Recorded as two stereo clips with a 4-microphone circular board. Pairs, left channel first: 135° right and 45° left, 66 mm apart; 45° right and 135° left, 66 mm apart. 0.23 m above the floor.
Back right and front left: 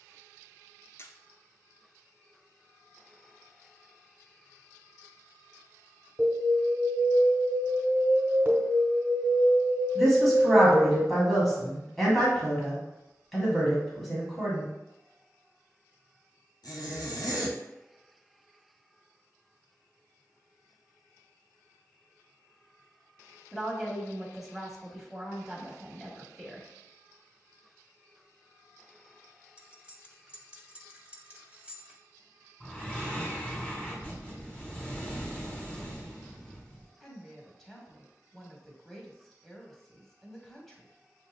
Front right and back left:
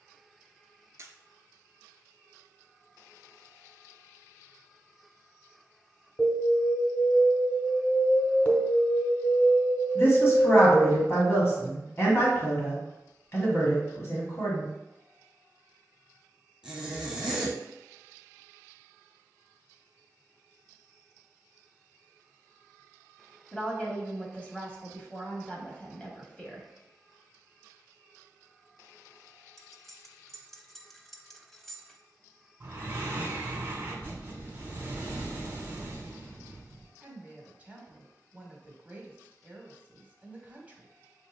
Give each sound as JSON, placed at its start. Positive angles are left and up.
{"t": 1.0, "sound": "a camera shutter", "azimuth_deg": 180, "distance_m": 0.7}
{"t": 6.2, "sound": "an alarm", "azimuth_deg": 10, "distance_m": 1.2}
{"t": 9.9, "sound": "a woman speaking", "azimuth_deg": -50, "distance_m": 1.7}
{"t": 16.6, "sound": "a zipper", "azimuth_deg": -140, "distance_m": 1.3}
{"t": 23.5, "sound": "a woman speaking", "azimuth_deg": -25, "distance_m": 0.9}
{"t": 29.6, "sound": "cutlery clinking", "azimuth_deg": 35, "distance_m": 0.5}
{"t": 32.6, "sound": "breathing", "azimuth_deg": 175, "distance_m": 1.2}
{"t": 37.0, "sound": "a woman speaking", "azimuth_deg": 150, "distance_m": 1.0}